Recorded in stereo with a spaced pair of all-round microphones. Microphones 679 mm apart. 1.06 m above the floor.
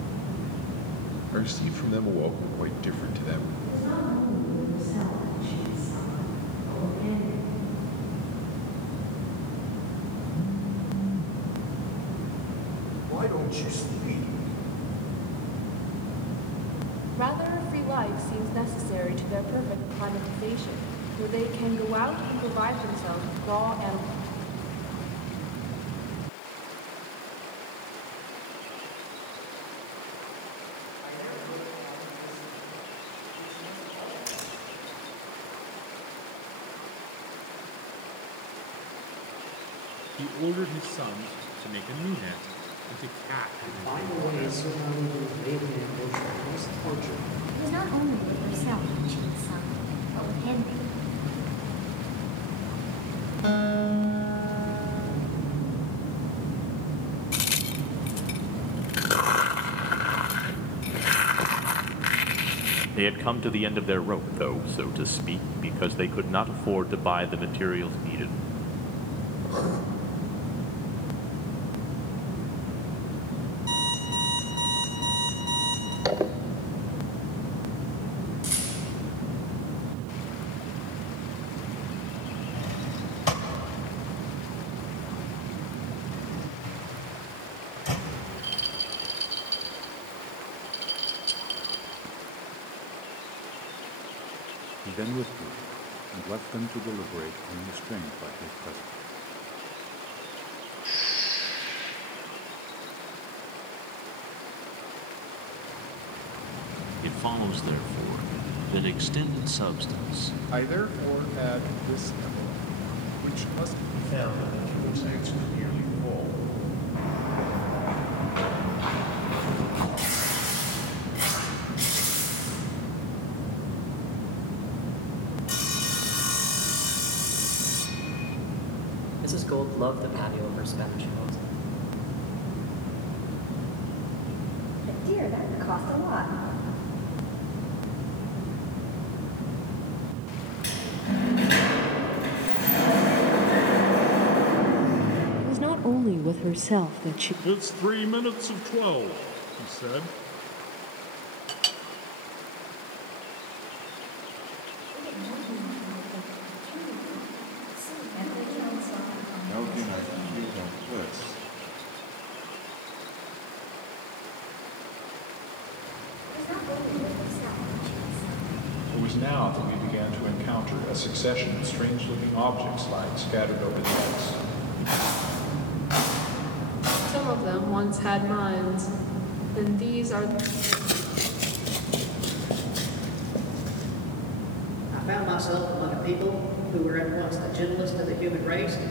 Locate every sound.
1.3 s a man speaking: 65° left (ahead or behind), 1.0 m
3.6 s a woman speaking: 40° left (ahead or behind), 9 m
10.3 s a phone buzzing: 15° left (ahead or behind), 2.5 m
13.1 s a man speaking: 55° left (ahead or behind), 3.5 m
17.1 s a woman speaking: 60° right (ahead or behind), 1.9 m
31.0 s a man speaking: 45° left (ahead or behind), 4.5 m
34.2 s a finger snap: 85° left, 6 m
40.2 s a man speaking: 20° right (ahead or behind), 0.9 m
43.6 s a man speaking: 15° left (ahead or behind), 4 m
46.1 s a clap: 5° left (ahead or behind), 6 m
47.5 s a woman speaking: 35° right (ahead or behind), 2.5 m
53.4 s a guitar: 75° left (ahead or behind), 4.5 m
57.3 s a crack: 80° left, 0.6 m
63.0 s a man speaking: 5° right (ahead or behind), 0.5 m
69.4 s writing: 65° left (ahead or behind), 2.5 m
73.7 s an alarm clock: 5° right (ahead or behind), 1.9 m
76.0 s a zipper: 5° right (ahead or behind), 0.6 m
78.4 s a rattle: 25° left (ahead or behind), 9.5 m
82.5 s a drawer: 40° left (ahead or behind), 2.5 m
88.3 s a rattle: 25° right (ahead or behind), 0.9 m
94.8 s a man speaking: 5° right (ahead or behind), 0.6 m
100.8 s a bird: 75° left (ahead or behind), 6.5 m
107.0 s a man speaking: 35° right (ahead or behind), 0.6 m
110.5 s a man speaking: 50° right (ahead or behind), 1.0 m
113.9 s a man speaking: 85° left, 5.5 m
117.0 s footsteps: 25° right (ahead or behind), 6 m
120.0 s tearing paper: 85° left, 10 m
125.5 s sawing: 55° left (ahead or behind), 0.9 m
129.2 s a man speaking: 80° right, 1.5 m
134.9 s a woman speaking: 70° right (ahead or behind), 2.5 m
140.6 s a sliding door: 15° left (ahead or behind), 4 m
145.4 s a woman speaking: 10° right (ahead or behind), 0.6 m
147.4 s a man speaking: 20° left (ahead or behind), 0.7 m
151.5 s a clink: 45° right (ahead or behind), 0.5 m
154.9 s a woman speaking: 10° right (ahead or behind), 4.5 m
158.1 s a woman speaking: 50° left (ahead or behind), 6 m
159.5 s a man speaking: 10° right (ahead or behind), 1.9 m
166.3 s a woman speaking: 85° left, 5 m
168.9 s a man speaking: 65° left (ahead or behind), 1.7 m
173.8 s footsteps: 30° left (ahead or behind), 6 m; by 177.0 s 50° left (ahead or behind), 9 m
177.1 s a woman speaking: 5° right (ahead or behind), 3.5 m
180.4 s running footsteps: 20° left (ahead or behind), 1.1 m; by 183.9 s 75° left (ahead or behind), 4 m
184.9 s a man speaking: 15° right (ahead or behind), 3.5 m